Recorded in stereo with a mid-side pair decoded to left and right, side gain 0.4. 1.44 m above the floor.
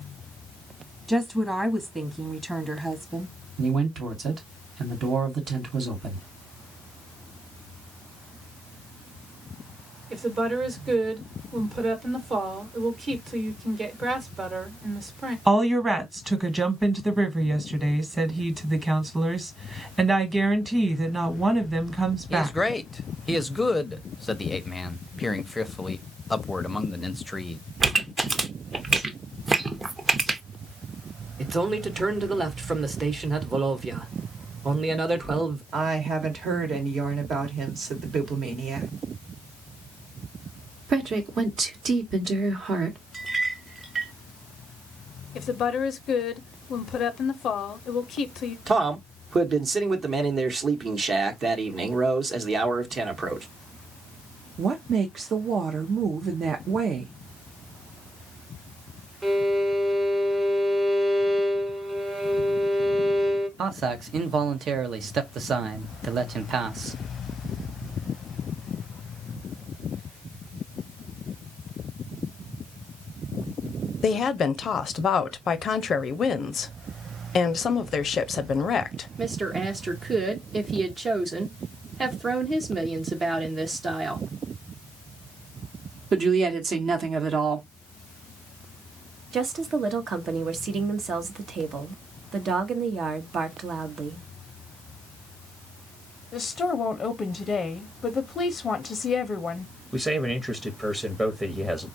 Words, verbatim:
Just what I was thinking, returned her husband. And he went towards it, and the door of the tent was open. If the butter is good when put up in the fall, it will keep till you can get grass butter in the spring. All your rats took a jump into the river yesterday, said he to the counselors, and I guarantee that not one of them comes back. He is great. He is good, said the ape man, peering fearfully upward among the dense trees. It's only to turn to the left from the station at Volovia. Only another twelve... I haven't heard any yarn about him, said the bibliomaniac. Frederick went too deep into her heart. If the butter is good when put up in the fall, it will keep till you... Tom, who had been sitting with the men in their sleeping shack that evening, rose as the hour of ten approached. What makes the water move in that way? Ossax involuntarily stepped aside to let him pass. They had been tossed about by contrary winds, and some of their ships had been wrecked. Mister Astor could, if he had chosen, have thrown his millions about in this style. But Juliet had seen nothing of it all. Just as the little company were seating themselves at the table, the dog in the yard barked loudly. The store won't open today, but the police want to see everyone. We save an interested person both that he has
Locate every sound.
1.1 s a woman speaking: 15° right, 0.9 m
3.6 s a man speaking: 65° right, 1.2 m
10.1 s a woman speaking: 50° right, 1.1 m
15.5 s a woman speaking: 30° right, 1.2 m
22.3 s a man speaking: 20° left, 0.5 m
27.8 s a pop: 35° right, 0.7 m
31.4 s a man speaking: 45° right, 0.9 m
35.7 s a woman speaking: 70° right, 1.1 m
40.9 s a woman speaking: 70° right, 1.0 m
43.1 s a clink: 25° right, 1.3 m
45.4 s a woman speaking: 65° left, 0.6 m
48.7 s a man speaking: 50° right, 0.9 m
54.6 s a woman speaking: 60° right, 0.5 m
59.2 s a violin: 35° right, 0.8 m
63.6 s a man speaking: 65° right, 0.6 m
74.0 s a woman speaking: 55° left, 0.5 m
79.2 s a woman speaking: 45° right, 0.6 m
86.1 s a woman speaking: 60° right, 0.9 m
89.3 s a woman speaking: 65° right, 0.7 m
96.3 s a woman speaking: 45° left, 0.5 m
99.9 s a man speaking: 20° right, 0.8 m